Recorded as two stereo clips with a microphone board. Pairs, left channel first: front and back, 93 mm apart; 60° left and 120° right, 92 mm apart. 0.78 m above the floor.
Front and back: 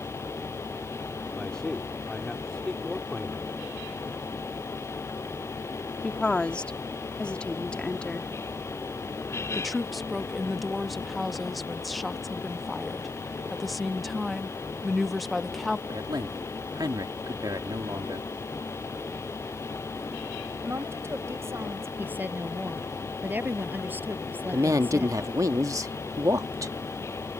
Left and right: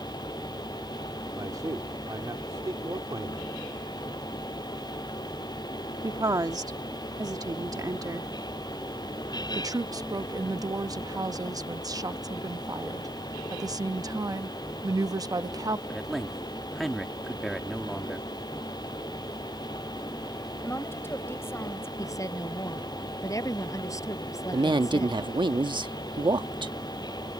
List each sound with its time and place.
1.4 s a man speaking: 80° right
6.0 s a woman speaking: 75° right
9.6 s a woman speaking: 90° right
15.9 s a man speaking: 150° left
20.6 s a woman speaking: 120° left
22.0 s a woman speaking: 110° left
24.5 s a woman speaking: 135° right